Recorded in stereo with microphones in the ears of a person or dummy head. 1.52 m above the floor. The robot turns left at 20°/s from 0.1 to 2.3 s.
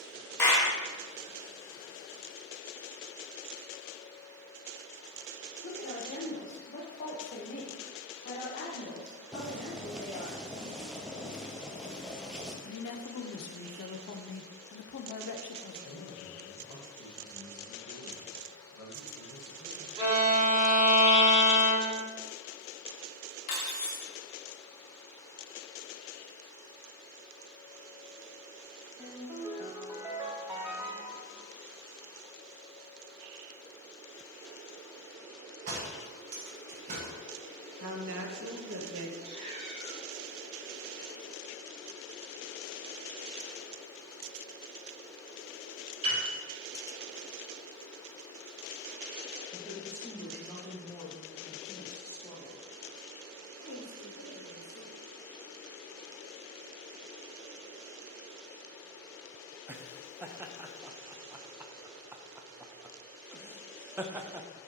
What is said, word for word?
Look at our animals. What faults they make. But our animals, how natural they are. Ineffable mysteries are upon me, and upon my wretched husband. How natural does it? Ha ha ha ha ha ha ha ha ha ha ha ha.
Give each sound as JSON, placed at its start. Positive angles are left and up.
{"t": 0.4, "sound": "a clap", "side_deg": 10, "distance_m": 1.3}
{"t": 5.6, "sound": "a woman speaking", "side_deg": 50, "distance_m": 1.0}
{"t": 9.3, "sound": "boiling", "side_deg": -5, "distance_m": 0.6}
{"t": 12.7, "sound": "a woman speaking", "side_deg": 50, "distance_m": 0.5}
{"t": 15.8, "sound": "a man speaking", "side_deg": 85, "distance_m": 1.4}
{"t": 20.0, "sound": "a violin", "side_deg": -25, "distance_m": 2.0}
{"t": 23.5, "sound": "cutlery clinking", "side_deg": 45, "distance_m": 1.5}
{"t": 29.0, "sound": "a ringtone", "side_deg": -10, "distance_m": 0.9}
{"t": 35.7, "sound": "a door slam", "side_deg": -40, "distance_m": 1.5}
{"t": 37.8, "sound": "a woman speaking", "side_deg": -70, "distance_m": 1.1}
{"t": 39.2, "sound": "a cat meowing", "side_deg": -55, "distance_m": 3.0}
{"t": 46.0, "sound": "a piano", "side_deg": -40, "distance_m": 3.0}
{"t": 49.5, "sound": "a woman speaking", "side_deg": 10, "distance_m": 1.6}
{"t": 53.6, "sound": "a woman speaking", "side_deg": 35, "distance_m": 2.0}
{"t": 59.7, "sound": "laughter", "side_deg": -15, "distance_m": 0.5}